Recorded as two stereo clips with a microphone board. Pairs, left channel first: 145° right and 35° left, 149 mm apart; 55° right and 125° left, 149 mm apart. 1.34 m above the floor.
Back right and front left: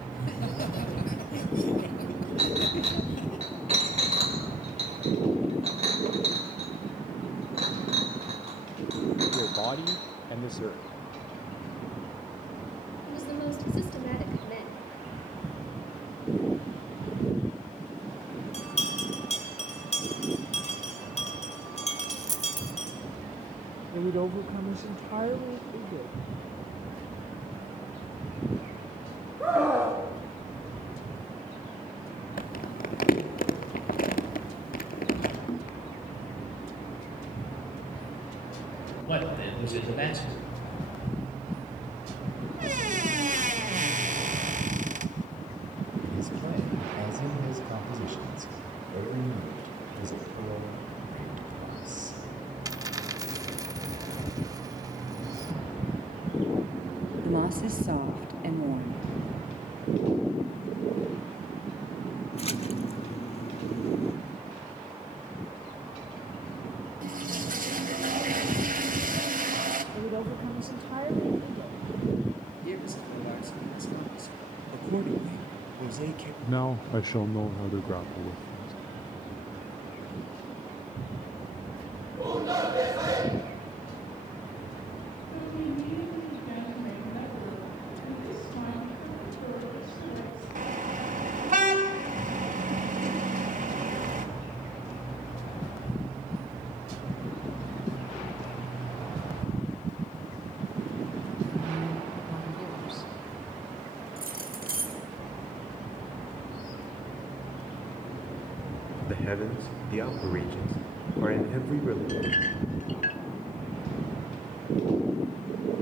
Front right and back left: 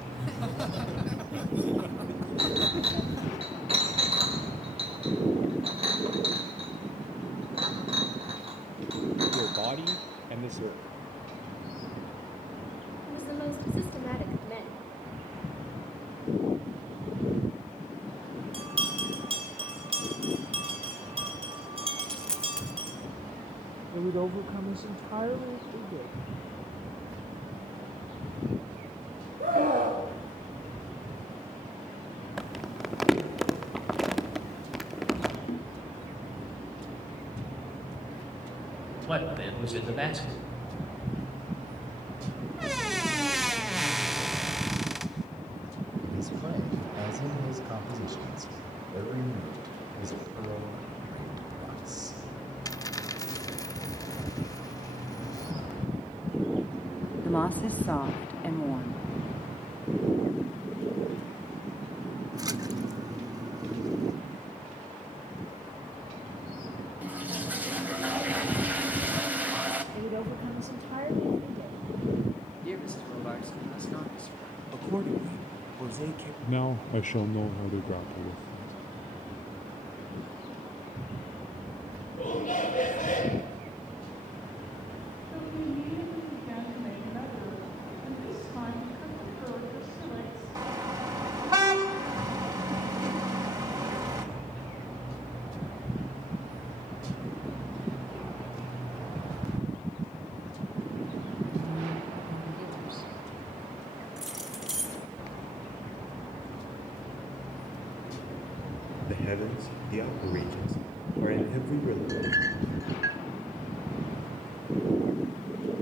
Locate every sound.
0.1 s laughter: 145° right, 4 m; by 3.4 s 170° right, 4 m
2.4 s a clink: 75° left, 4.5 m
9.3 s a man speaking: 155° left, 0.8 m
13.1 s a woman speaking: 135° right, 5 m
18.5 s a bell: 175° left, 5.5 m
22.0 s a dropped coin: 25° left, 1.0 m
23.9 s a woman speaking: 75° left, 0.9 m
29.4 s a scream: 120° left, 4.5 m
32.4 s crumpling: 145° right, 2.5 m
35.5 s knocking: 90° right, 1.1 m
39.1 s a man speaking: 150° right, 9 m
42.6 s a squeak: 35° left, 1.0 m
46.0 s a man speaking: 60° left, 6 m
52.6 s a dropped coin: 10° right, 1.0 m
57.2 s a woman speaking: 25° left, 3 m
62.3 s a splash: straight behind, 1.2 m
67.0 s a toilet flushing: 45° left, 3 m
69.9 s a woman speaking: 85° left, 1.7 m
72.6 s a man speaking: 140° right, 3.5 m
74.7 s a man speaking: 50° left, 1.9 m
76.4 s a man speaking: 85° right, 0.6 m
82.2 s a shout: 35° right, 5 m
85.3 s a woman speaking: 150° right, 8.5 m
90.5 s a car horn: 60° left, 5.5 m
101.5 s a woman speaking: 125° left, 6.5 m
104.2 s keys jangling: 40° left, 4.5 m
109.1 s a man speaking: 65° right, 4.5 m
112.1 s a clink: 170° right, 0.8 m